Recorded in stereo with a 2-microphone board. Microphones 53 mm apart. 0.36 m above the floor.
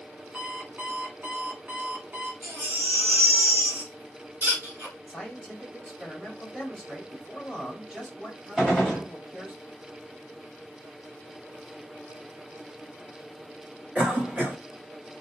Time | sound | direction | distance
0.3 | an alarm clock | 30° right (ahead or behind) | 1.9 m
2.4 | a baby crying | 35° right (ahead or behind) | 3 m
5.1 | a man speaking | 10° right (ahead or behind) | 2.5 m
8.6 | a gunshot | 10° right (ahead or behind) | 3.5 m
13.9 | a cough | 25° right (ahead or behind) | 1.9 m